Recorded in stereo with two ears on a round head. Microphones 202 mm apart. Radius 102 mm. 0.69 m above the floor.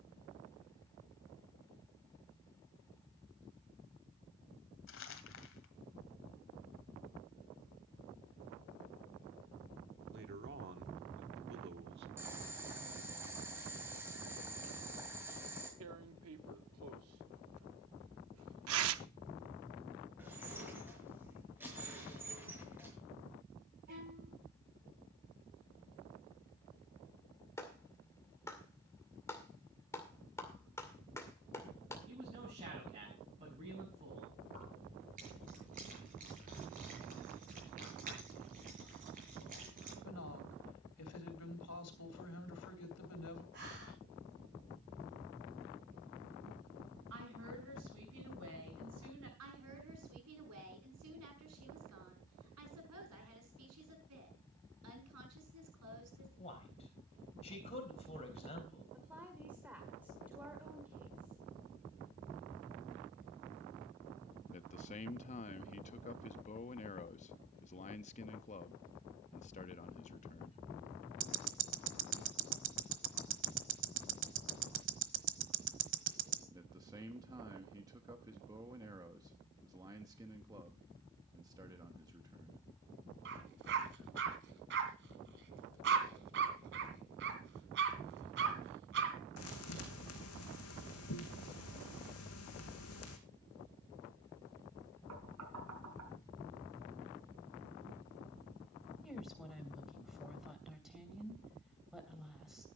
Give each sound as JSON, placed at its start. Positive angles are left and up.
{"t": 4.9, "sound": "crumpling", "side_deg": 65, "distance_m": 1.9}
{"t": 10.1, "sound": "a man speaking", "side_deg": -50, "distance_m": 1.4}
{"t": 12.2, "sound": "boiling", "side_deg": -10, "distance_m": 3.5}
{"t": 15.8, "sound": "tearing paper", "side_deg": -70, "distance_m": 0.7}
{"t": 20.2, "sound": "dishes clattering", "side_deg": -10, "distance_m": 6.5}
{"t": 23.9, "sound": "a violin", "side_deg": -45, "distance_m": 10.0}
{"t": 27.6, "sound": "a clap", "side_deg": 15, "distance_m": 2.0}
{"t": 32.1, "sound": "a man speaking", "side_deg": -30, "distance_m": 6.0}
{"t": 34.5, "sound": "keys jangling", "side_deg": -40, "distance_m": 8.0}
{"t": 40.0, "sound": "a woman speaking", "side_deg": 80, "distance_m": 3.0}
{"t": 43.5, "sound": "breathing", "side_deg": -55, "distance_m": 9.5}
{"t": 47.1, "sound": "a woman speaking", "side_deg": -60, "distance_m": 6.5}
{"t": 49.4, "sound": "a woman speaking", "side_deg": -80, "distance_m": 6.5}
{"t": 56.4, "sound": "a man speaking", "side_deg": 30, "distance_m": 4.5}
{"t": 58.9, "sound": "a woman speaking", "side_deg": -10, "distance_m": 1.9}
{"t": 64.5, "sound": "a man speaking", "side_deg": 35, "distance_m": 0.5}
{"t": 71.2, "sound": "ticking", "side_deg": -60, "distance_m": 1.2}
{"t": 76.5, "sound": "a man speaking", "side_deg": -15, "distance_m": 1.0}
{"t": 83.2, "sound": "a dog barking", "side_deg": -55, "distance_m": 2.5}
{"t": 89.4, "sound": "a thud", "side_deg": 75, "distance_m": 2.5}
{"t": 95.1, "sound": "knocking", "side_deg": -85, "distance_m": 5.5}
{"t": 99.0, "sound": "a woman speaking", "side_deg": 0, "distance_m": 3.0}